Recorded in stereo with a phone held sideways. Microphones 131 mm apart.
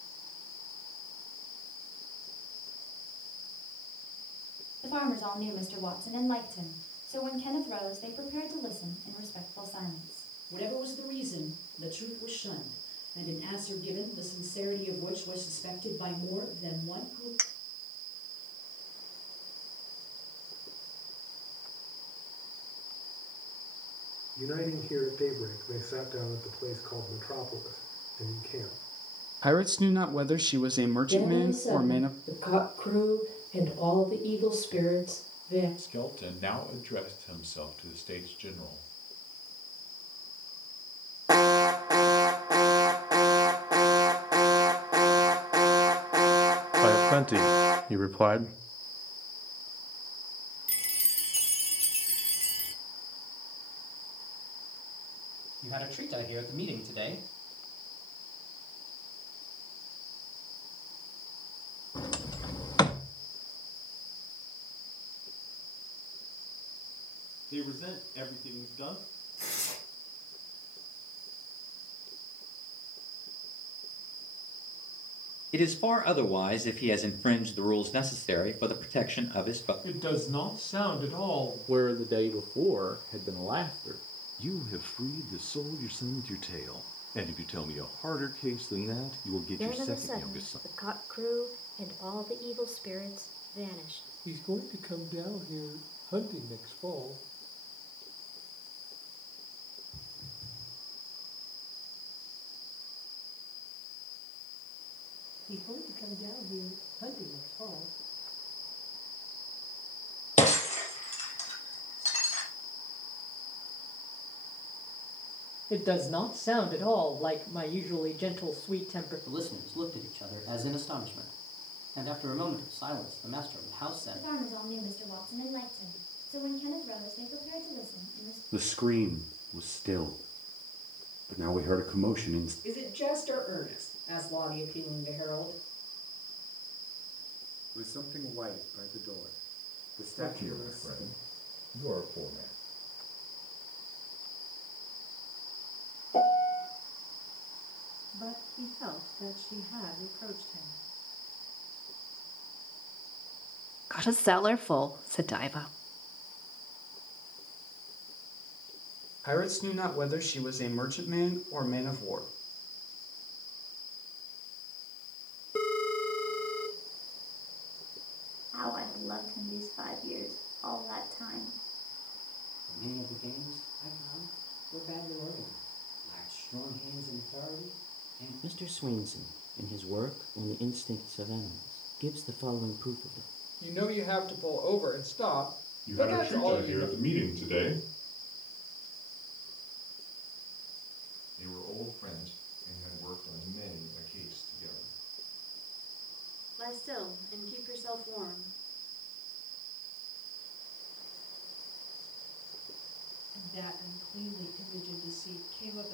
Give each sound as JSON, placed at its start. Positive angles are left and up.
{"t": 4.8, "sound": "a woman speaking", "side_deg": 60, "distance_m": 4.0}
{"t": 10.5, "sound": "a woman speaking", "side_deg": 70, "distance_m": 7.5}
{"t": 17.4, "sound": "a clink", "side_deg": -20, "distance_m": 0.6}
{"t": 24.4, "sound": "a man speaking", "side_deg": 15, "distance_m": 4.5}
{"t": 29.4, "sound": "a man speaking", "side_deg": -30, "distance_m": 0.6}
{"t": 31.1, "sound": "a woman speaking", "side_deg": 70, "distance_m": 6.5}
{"t": 35.8, "sound": "a man speaking", "side_deg": 85, "distance_m": 1.9}
{"t": 41.3, "sound": "an alarm", "side_deg": -30, "distance_m": 0.6}
{"t": 46.8, "sound": "a man speaking", "side_deg": -10, "distance_m": 0.6}
{"t": 50.7, "sound": "a chime", "side_deg": 50, "distance_m": 0.7}
{"t": 55.6, "sound": "a man speaking", "side_deg": -45, "distance_m": 3.0}
{"t": 62.0, "sound": "a sliding door", "side_deg": 30, "distance_m": 0.7}
{"t": 67.5, "sound": "a man speaking", "side_deg": 85, "distance_m": 2.5}
{"t": 69.4, "sound": "tearing paper", "side_deg": 60, "distance_m": 6.5}
{"t": 75.5, "sound": "a man speaking", "side_deg": 65, "distance_m": 1.2}
{"t": 79.8, "sound": "a woman speaking", "side_deg": 35, "distance_m": 2.5}
{"t": 81.7, "sound": "a man speaking", "side_deg": -35, "distance_m": 0.7}
{"t": 84.4, "sound": "a man speaking", "side_deg": 10, "distance_m": 0.7}
{"t": 89.6, "sound": "a woman speaking", "side_deg": -10, "distance_m": 1.3}
{"t": 94.2, "sound": "a man speaking", "side_deg": -30, "distance_m": 1.6}
{"t": 99.9, "sound": "footsteps", "side_deg": 40, "distance_m": 3.5}
{"t": 105.5, "sound": "a man speaking", "side_deg": 20, "distance_m": 4.0}
{"t": 110.4, "sound": "breaking glass", "side_deg": 60, "distance_m": 3.5}
{"t": 115.7, "sound": "a woman speaking", "side_deg": 20, "distance_m": 1.3}
{"t": 119.3, "sound": "a man speaking", "side_deg": -40, "distance_m": 2.5}
{"t": 124.2, "sound": "a woman speaking", "side_deg": 85, "distance_m": 7.5}
{"t": 128.5, "sound": "a man speaking", "side_deg": -65, "distance_m": 0.9}
{"t": 132.6, "sound": "a woman speaking", "side_deg": 85, "distance_m": 8.5}
{"t": 137.8, "sound": "a man speaking", "side_deg": -20, "distance_m": 3.5}
{"t": 140.2, "sound": "a man speaking", "side_deg": -55, "distance_m": 1.6}
{"t": 146.1, "sound": "a piano", "side_deg": 55, "distance_m": 1.1}
{"t": 148.1, "sound": "a woman speaking", "side_deg": -20, "distance_m": 4.5}
{"t": 153.9, "sound": "a woman speaking", "side_deg": 10, "distance_m": 0.6}
{"t": 159.2, "sound": "a man speaking", "side_deg": 25, "distance_m": 2.0}
{"t": 165.6, "sound": "a phone ringing", "side_deg": 10, "distance_m": 1.1}
{"t": 168.5, "sound": "a woman speaking", "side_deg": -20, "distance_m": 5.0}
{"t": 172.7, "sound": "a man speaking", "side_deg": 90, "distance_m": 4.5}
{"t": 178.4, "sound": "a man speaking", "side_deg": -55, "distance_m": 0.7}
{"t": 183.6, "sound": "a woman speaking", "side_deg": 45, "distance_m": 2.0}
{"t": 185.9, "sound": "a man speaking", "side_deg": 65, "distance_m": 7.5}
{"t": 191.4, "sound": "a man speaking", "side_deg": 65, "distance_m": 5.0}
{"t": 196.6, "sound": "a woman speaking", "side_deg": 5, "distance_m": 4.5}
{"t": 203.3, "sound": "a woman speaking", "side_deg": 75, "distance_m": 4.5}